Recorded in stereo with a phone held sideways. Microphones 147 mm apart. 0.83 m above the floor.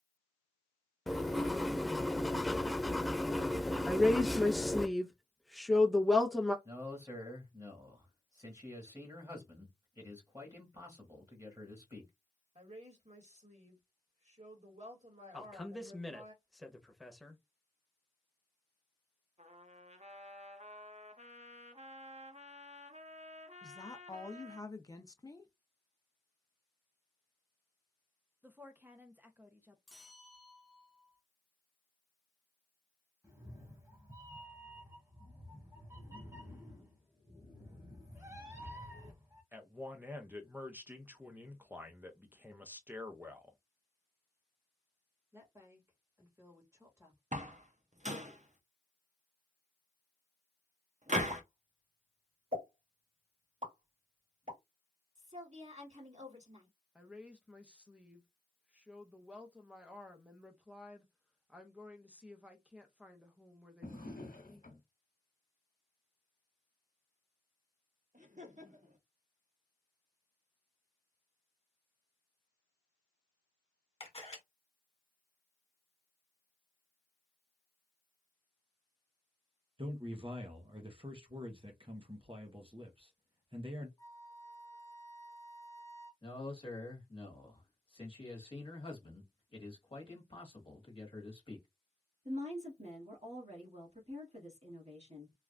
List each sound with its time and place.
1.1 s writing: centre (ahead or behind), 0.6 m
3.9 s a woman speaking: centre (ahead or behind), 0.8 m
6.7 s a man speaking: 25° right (ahead or behind), 1.1 m
12.6 s a woman speaking: 50° right (ahead or behind), 1.7 m
15.3 s a man speaking: centre (ahead or behind), 0.8 m
19.4 s a trumpet: 50° right (ahead or behind), 0.5 m
23.6 s a woman speaking: 25° left (ahead or behind), 0.5 m
28.4 s a woman speaking: 15° right (ahead or behind), 0.6 m
29.9 s a bell: 5° right (ahead or behind), 1.0 m
33.2 s a cat meowing: 20° right (ahead or behind), 1.3 m
39.5 s a man speaking: 15° right (ahead or behind), 0.6 m
45.3 s a woman speaking: 20° right (ahead or behind), 1.4 m
47.3 s a door slam: 55° right (ahead or behind), 0.5 m
51.3 s a pop: 55° right (ahead or behind), 2.5 m
55.1 s a woman speaking: 50° right (ahead or behind), 2 m
57.0 s a woman speaking: 10° right (ahead or behind), 0.7 m
63.8 s a drawer: 75° left (ahead or behind), 0.9 m
68.1 s laughter: 60° right (ahead or behind), 0.8 m
74.0 s a camera shutter: 40° left (ahead or behind), 1.3 m
79.8 s a man speaking: 35° right (ahead or behind), 0.7 m
84.0 s a flute: 20° left (ahead or behind), 0.5 m
86.2 s a man speaking: 35° left (ahead or behind), 1.3 m
92.2 s a woman speaking: 50° right (ahead or behind), 1.6 m